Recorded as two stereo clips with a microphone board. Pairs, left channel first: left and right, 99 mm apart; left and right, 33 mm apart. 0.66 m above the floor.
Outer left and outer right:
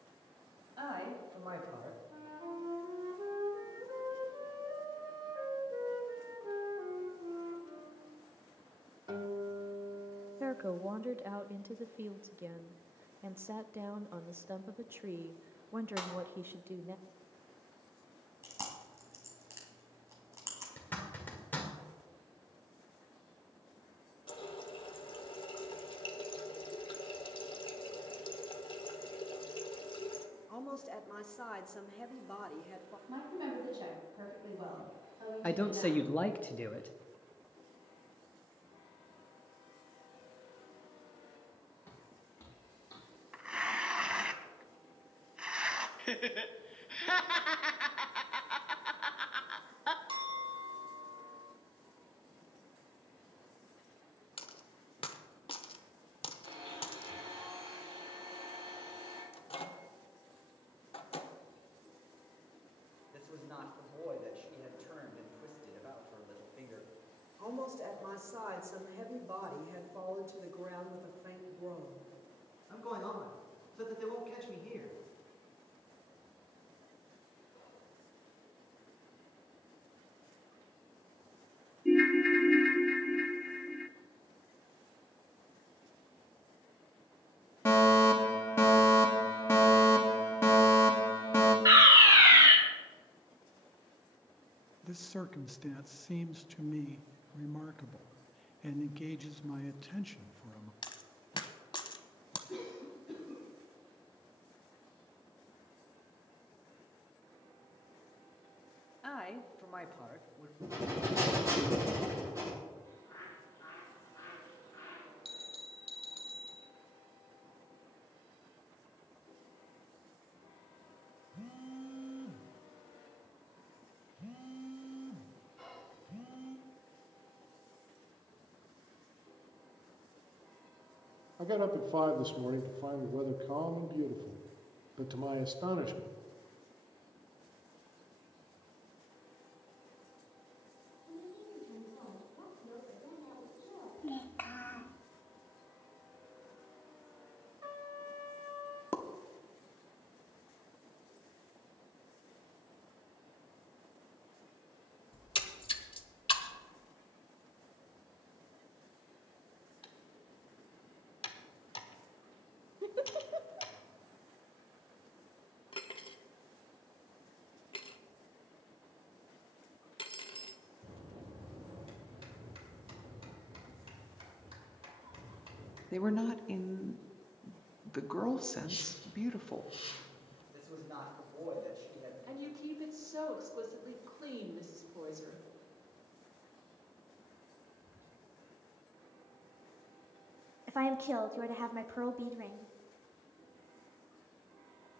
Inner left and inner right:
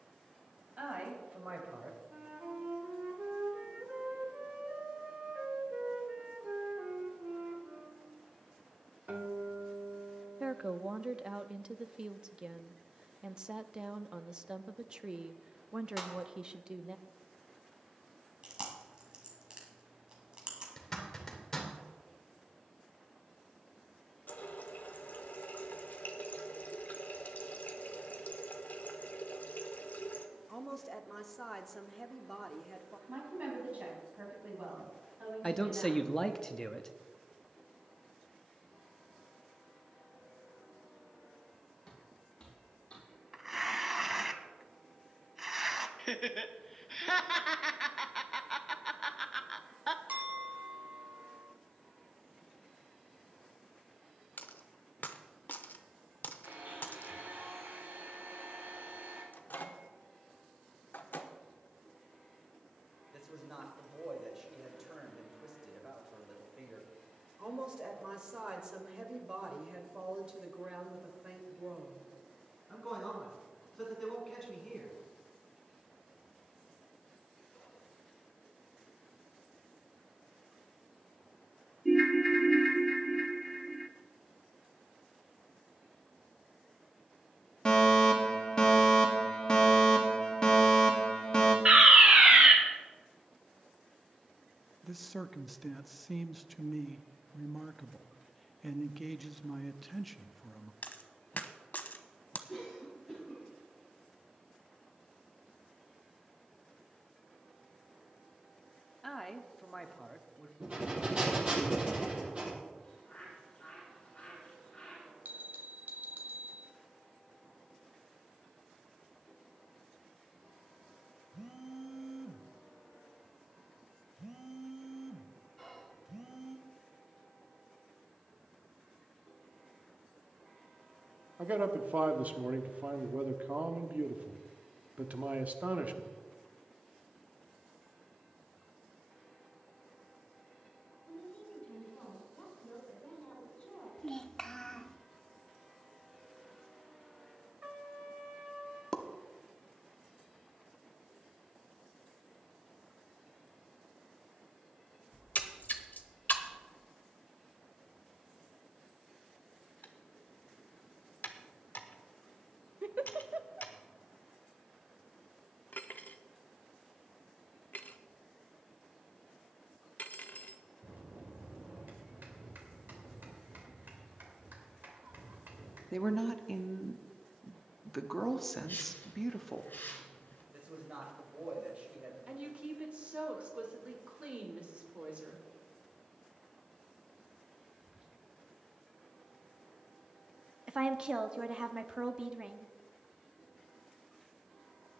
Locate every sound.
0.8 s a man speaking: 55° right (ahead or behind), 4 m; by 2.0 s 50° right (ahead or behind), 3 m
2.1 s a flute: 50° right (ahead or behind), 2 m
9.1 s a guitar: 50° right (ahead or behind), 1.7 m
10.4 s a woman speaking: 25° right (ahead or behind), 0.5 m
16.0 s a pop: 10° right (ahead or behind), 2.5 m
18.4 s chewing: 30° right (ahead or behind), 2 m
20.8 s a zipper: 20° left (ahead or behind), 2 m
24.3 s a running tap: 60° left (ahead or behind), 1.0 m
30.5 s a woman speaking: 10° left (ahead or behind), 1.1 m
33.1 s a woman speaking: 50° right (ahead or behind), 5.5 m
35.4 s a man speaking: 15° left (ahead or behind), 0.5 m
41.9 s footsteps: 20° left (ahead or behind), 4 m; by 43.0 s 35° left (ahead or behind), 5.5 m
43.3 s tearing paper: 10° right (ahead or behind), 0.8 m
46.0 s laughter: 10° left (ahead or behind), 0.8 m
50.1 s a clink: 65° right (ahead or behind), 3 m
54.4 s a dropped coin: 70° left (ahead or behind), 0.8 m
56.4 s a blender: 80° right, 4.5 m
59.3 s a microwave: 75° left (ahead or behind), 1.0 m
63.1 s a man speaking: 15° right (ahead or behind), 2.5 m
67.4 s a woman speaking: 30° right (ahead or behind), 2.5 m
72.7 s a man speaking: 5° left (ahead or behind), 5 m
77.5 s whispering: 45° left (ahead or behind), 2.5 m
81.8 s a ringtone: centre (ahead or behind), 0.7 m
87.7 s a fire alarm: 25° left (ahead or behind), 1.8 m
91.7 s a fire alarm: 40° right (ahead or behind), 3 m
94.8 s a man speaking: centre (ahead or behind), 0.5 m
100.8 s a dropped coin: 55° left (ahead or behind), 0.9 m
102.5 s a cough: 5° right (ahead or behind), 3.5 m
109.0 s a man speaking: 5° left (ahead or behind), 1.0 m
110.6 s breathing: 35° right (ahead or behind), 4.5 m
112.8 s a bird: 30° left (ahead or behind), 5.5 m
115.2 s a bell: 75° right (ahead or behind), 1.5 m
121.3 s a phone buzzing: 15° right (ahead or behind), 0.9 m
125.6 s whispering: centre (ahead or behind), 1.6 m
131.4 s a man speaking: 50° right (ahead or behind), 1.1 m
141.1 s a woman speaking: 35° left (ahead or behind), 5.5 m
144.0 s a child speaking: 20° left (ahead or behind), 0.8 m
147.6 s a trumpet: 45° right (ahead or behind), 2.5 m
148.9 s a pop: 25° left (ahead or behind), 0.8 m
155.1 s a splash: 65° left (ahead or behind), 1.0 m
159.8 s typing on a keyboard: 70° left (ahead or behind), 1.0 m
162.8 s a giggle: 50° right (ahead or behind), 0.5 m
165.7 s cutlery clinking: 60° left (ahead or behind), 0.7 m
170.8 s a bell: 75° right (ahead or behind), 2.5 m
175.9 s a woman speaking: 5° left (ahead or behind), 0.9 m
178.6 s a whoosh: 80° left, 2 m
180.5 s a man speaking: 45° right (ahead or behind), 3.5 m
182.3 s a woman speaking: 40° right (ahead or behind), 2.5 m
187.8 s whispering: 25° right (ahead or behind), 1.3 m
190.7 s a woman speaking: 25° right (ahead or behind), 0.9 m